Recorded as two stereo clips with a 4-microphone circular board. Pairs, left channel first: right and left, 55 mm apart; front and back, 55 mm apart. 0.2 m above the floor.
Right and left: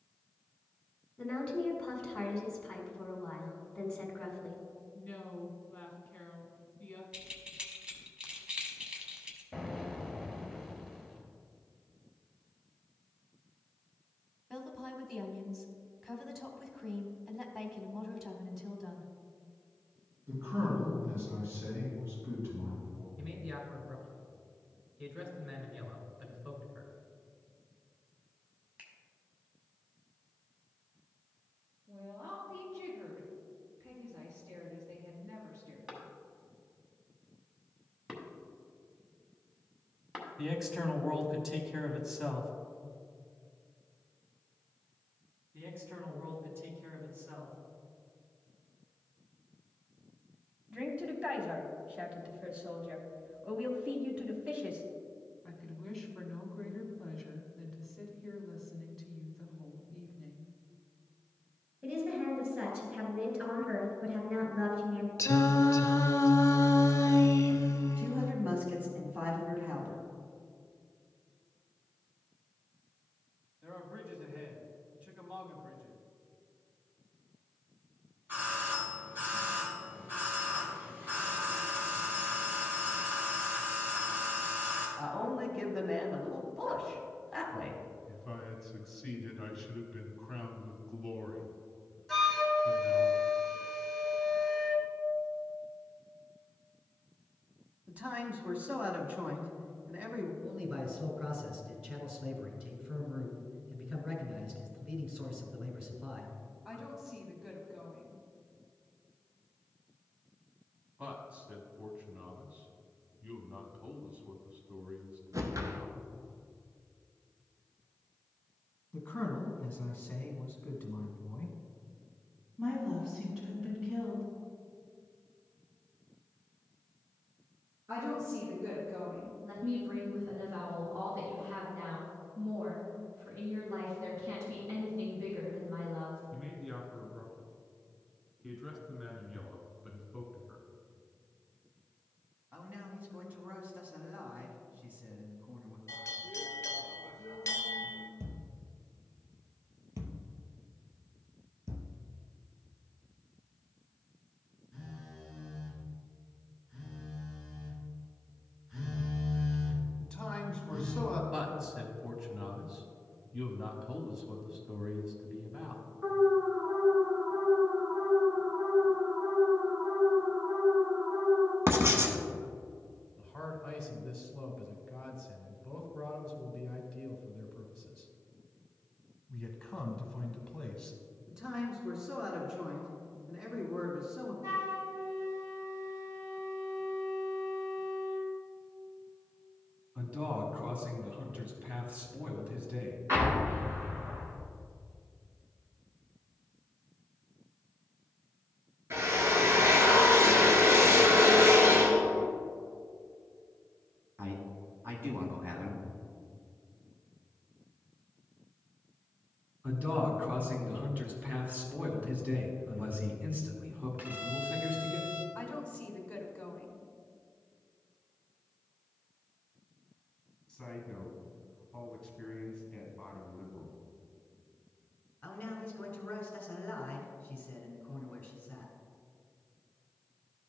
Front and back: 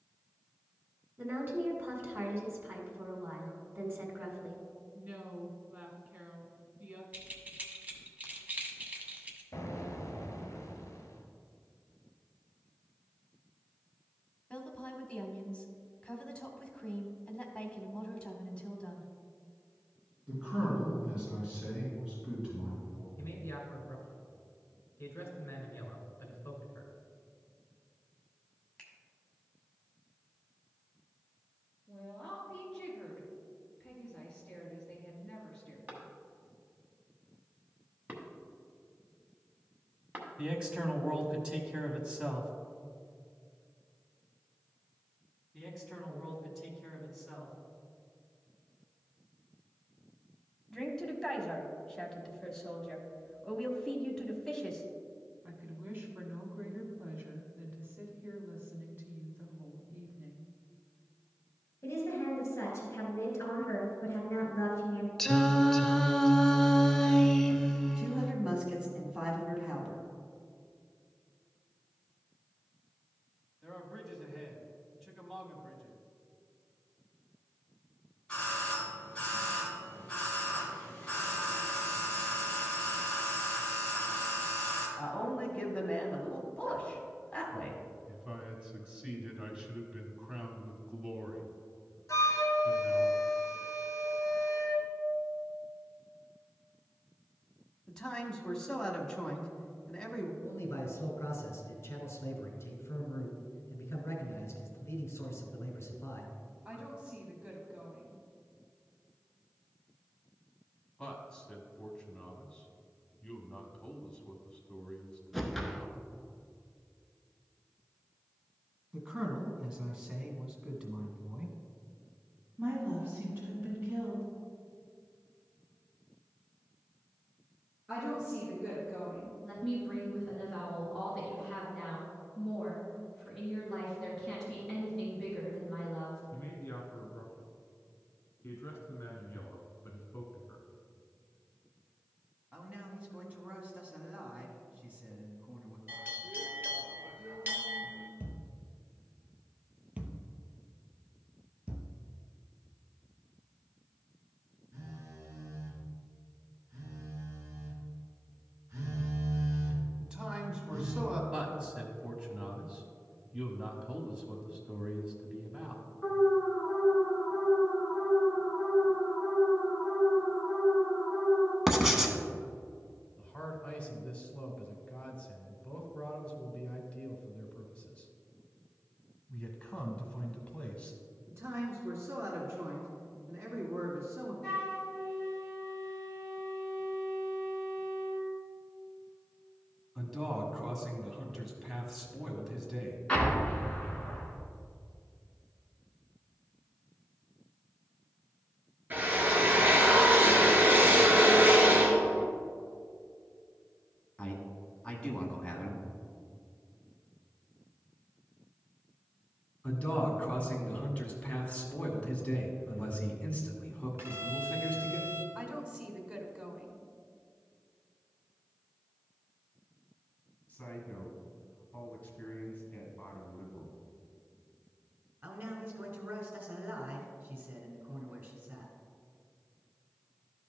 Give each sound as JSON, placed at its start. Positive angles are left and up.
{"t": 1.2, "sound": "a woman speaking", "azimuth_deg": -160, "distance_m": 1.6}
{"t": 4.9, "sound": "a woman speaking", "azimuth_deg": -145, "distance_m": 1.6}
{"t": 7.1, "sound": "keys jangling", "azimuth_deg": 150, "distance_m": 0.9}
{"t": 9.5, "sound": "an explosion", "azimuth_deg": 5, "distance_m": 1.0}
{"t": 14.5, "sound": "a woman speaking", "azimuth_deg": 10, "distance_m": 1.0}
{"t": 20.3, "sound": "a man speaking", "azimuth_deg": 110, "distance_m": 2.5}
{"t": 23.2, "sound": "a man speaking", "azimuth_deg": 30, "distance_m": 1.9}
{"t": 28.8, "sound": "a finger snap", "azimuth_deg": 60, "distance_m": 1.2}
{"t": 31.9, "sound": "a woman speaking", "azimuth_deg": 75, "distance_m": 3.0}
{"t": 35.9, "sound": "a clap", "azimuth_deg": 160, "distance_m": 1.2}
{"t": 40.4, "sound": "a man speaking", "azimuth_deg": 155, "distance_m": 1.0}
{"t": 45.5, "sound": "a man speaking", "azimuth_deg": 90, "distance_m": 2.0}
{"t": 50.7, "sound": "a woman speaking", "azimuth_deg": 70, "distance_m": 1.1}
{"t": 55.4, "sound": "a woman speaking", "azimuth_deg": -175, "distance_m": 1.3}
{"t": 61.8, "sound": "a woman speaking", "azimuth_deg": 25, "distance_m": 2.5}
{"t": 65.2, "sound": "singing", "azimuth_deg": -85, "distance_m": 0.5}
{"t": 68.0, "sound": "a woman speaking", "azimuth_deg": 115, "distance_m": 1.3}
{"t": 73.6, "sound": "a man speaking", "azimuth_deg": 100, "distance_m": 1.3}
{"t": 78.3, "sound": "a doorbell", "azimuth_deg": 60, "distance_m": 2.5}
{"t": 85.0, "sound": "a man speaking", "azimuth_deg": 5, "distance_m": 1.5}
{"t": 88.1, "sound": "a man speaking", "azimuth_deg": -170, "distance_m": 1.1}
{"t": 92.1, "sound": "a flute", "azimuth_deg": 0, "distance_m": 1.3}
{"t": 97.9, "sound": "a man speaking", "azimuth_deg": 65, "distance_m": 1.1}
{"t": 100.4, "sound": "a man speaking", "azimuth_deg": 25, "distance_m": 1.8}
{"t": 106.7, "sound": "a woman speaking", "azimuth_deg": 165, "distance_m": 1.3}
{"t": 111.0, "sound": "a man speaking", "azimuth_deg": 55, "distance_m": 1.0}
{"t": 115.3, "sound": "a whoosh", "azimuth_deg": 90, "distance_m": 0.7}
{"t": 118.9, "sound": "a man speaking", "azimuth_deg": -125, "distance_m": 1.6}
{"t": 122.6, "sound": "a woman speaking", "azimuth_deg": 160, "distance_m": 1.5}
{"t": 127.9, "sound": "a woman speaking", "azimuth_deg": 105, "distance_m": 2.5}
{"t": 129.4, "sound": "a woman speaking", "azimuth_deg": 90, "distance_m": 3.0}
{"t": 136.3, "sound": "a man speaking", "azimuth_deg": 0, "distance_m": 1.5}
{"t": 142.5, "sound": "a man speaking", "azimuth_deg": 130, "distance_m": 1.5}
{"t": 145.9, "sound": "a bell", "azimuth_deg": -125, "distance_m": 0.6}
{"t": 148.2, "sound": "a thud", "azimuth_deg": 115, "distance_m": 0.8}
{"t": 154.7, "sound": "a phone buzzing", "azimuth_deg": 170, "distance_m": 1.6}
{"t": 160.0, "sound": "a man speaking", "azimuth_deg": -135, "distance_m": 1.2}
{"t": 161.3, "sound": "a man speaking", "azimuth_deg": 155, "distance_m": 1.3}
{"t": 166.0, "sound": "an alarm", "azimuth_deg": 50, "distance_m": 1.2}
{"t": 171.7, "sound": "writing", "azimuth_deg": 100, "distance_m": 0.8}
{"t": 173.2, "sound": "a man speaking", "azimuth_deg": -15, "distance_m": 1.0}
{"t": 179.3, "sound": "a man speaking", "azimuth_deg": -30, "distance_m": 1.1}
{"t": 181.3, "sound": "a man speaking", "azimuth_deg": 165, "distance_m": 2.0}
{"t": 184.4, "sound": "a flute", "azimuth_deg": 80, "distance_m": 2.5}
{"t": 189.9, "sound": "a man speaking", "azimuth_deg": 100, "distance_m": 1.2}
{"t": 193.1, "sound": "an explosion", "azimuth_deg": 70, "distance_m": 1.9}
{"t": 198.9, "sound": "a drill", "azimuth_deg": 125, "distance_m": 1.0}
{"t": 204.2, "sound": "a man speaking", "azimuth_deg": 65, "distance_m": 1.3}
{"t": 209.6, "sound": "a man speaking", "azimuth_deg": 50, "distance_m": 1.6}
{"t": 214.0, "sound": "a violin", "azimuth_deg": 145, "distance_m": 0.7}
{"t": 215.3, "sound": "a woman speaking", "azimuth_deg": -135, "distance_m": 1.1}
{"t": 220.5, "sound": "a man speaking", "azimuth_deg": -5, "distance_m": 1.5}
{"t": 225.2, "sound": "a man speaking", "azimuth_deg": -150, "distance_m": 1.9}